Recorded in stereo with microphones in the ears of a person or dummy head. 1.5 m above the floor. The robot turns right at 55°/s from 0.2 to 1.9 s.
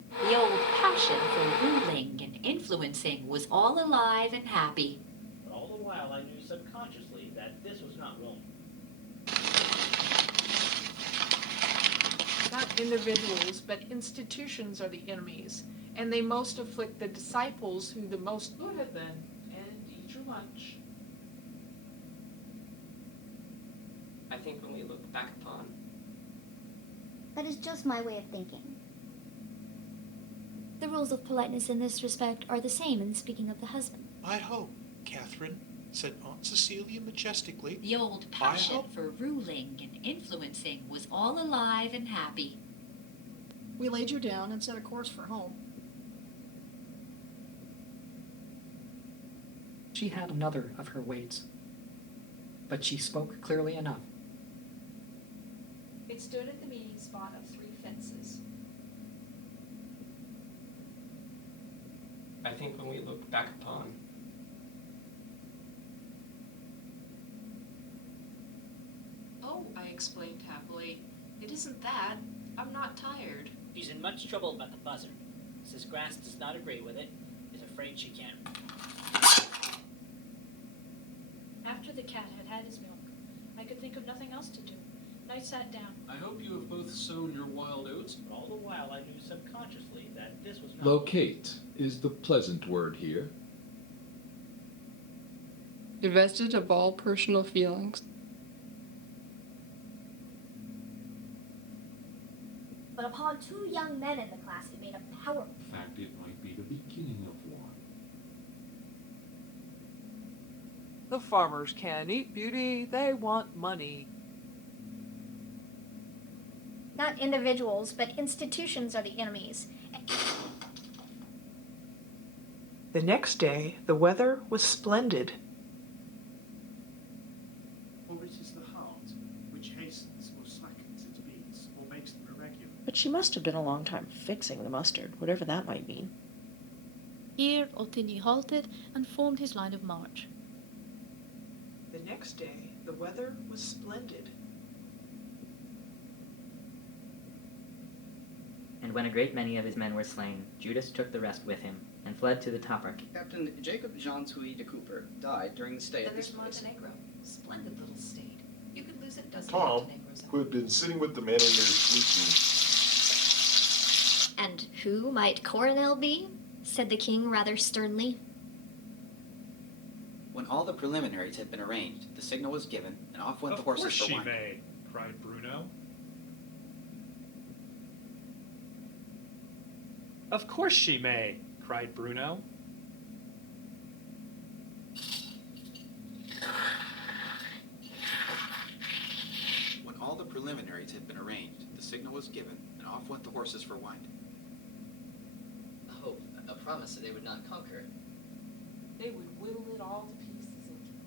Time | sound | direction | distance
0.2 | a woman speaking | 145° left | 1.2 m
5.5 | a man speaking | 65° left (ahead or behind) | 5 m
9.3 | crumpling | 55° right (ahead or behind) | 0.7 m
12.5 | a woman speaking | 5° right (ahead or behind) | 1.7 m
18.6 | a woman speaking | 65° left (ahead or behind) | 4.5 m
24.3 | a man speaking | 65° left (ahead or behind) | 4.5 m
27.4 | a woman speaking | 15° left (ahead or behind) | 0.7 m
30.8 | a woman speaking | 35° right (ahead or behind) | 1.1 m
34.2 | a man speaking | 40° right (ahead or behind) | 1.2 m
37.8 | a woman speaking | 65° left (ahead or behind) | 2.0 m
43.8 | a woman speaking | 40° right (ahead or behind) | 1.0 m
50.0 | a man speaking | centre (ahead or behind) | 2 m
56.1 | a woman speaking | 60° left (ahead or behind) | 6.5 m
62.4 | a man speaking | 40° left (ahead or behind) | 6 m
69.4 | a woman speaking | 90° left | 4 m
73.8 | a man speaking | 30° right (ahead or behind) | 2.5 m
78.5 | a zipper | 75° left (ahead or behind) | 1.7 m
81.6 | a woman speaking | 60° left (ahead or behind) | 5.5 m
86.1 | a man speaking | 65° left (ahead or behind) | 7 m
88.2 | a man speaking | 45° left (ahead or behind) | 5.5 m
90.8 | a man speaking | 70° left (ahead or behind) | 1.0 m
96.0 | a woman speaking | 55° right (ahead or behind) | 0.9 m
103.0 | a woman speaking | 20° right (ahead or behind) | 2.0 m
105.6 | a man speaking | 80° left | 3 m
111.1 | a woman speaking | 15° left (ahead or behind) | 0.6 m
117.0 | a woman speaking | 10° left (ahead or behind) | 1.3 m
120.1 | a gunshot | 65° left (ahead or behind) | 3 m
122.9 | a woman speaking | 10° right (ahead or behind) | 1.0 m
128.1 | a man speaking | 65° left (ahead or behind) | 7 m
132.9 | a woman speaking | 20° left (ahead or behind) | 0.9 m
137.4 | a woman speaking | 90° right | 0.7 m
141.9 | a woman speaking | 65° left (ahead or behind) | 4 m
148.8 | a man speaking | 90° left | 1.5 m
153.1 | a man speaking | 75° left (ahead or behind) | 2.5 m
156.0 | a woman speaking | 60° left (ahead or behind) | 7 m
159.5 | a man speaking | 10° right (ahead or behind) | 2.5 m
161.4 | frying | 65° left (ahead or behind) | 0.8 m
164.4 | a woman speaking | 65° left (ahead or behind) | 1.2 m
170.3 | a man speaking | 30° left (ahead or behind) | 2.5 m
173.5 | a man speaking | 45° left (ahead or behind) | 1.7 m
180.3 | a man speaking | 15° right (ahead or behind) | 1.1 m
184.9 | a crack | 25° left (ahead or behind) | 3 m
189.8 | a man speaking | 80° left | 3 m
195.9 | a man speaking | 60° left (ahead or behind) | 5.5 m
199.0 | a woman speaking | 15° left (ahead or behind) | 3 m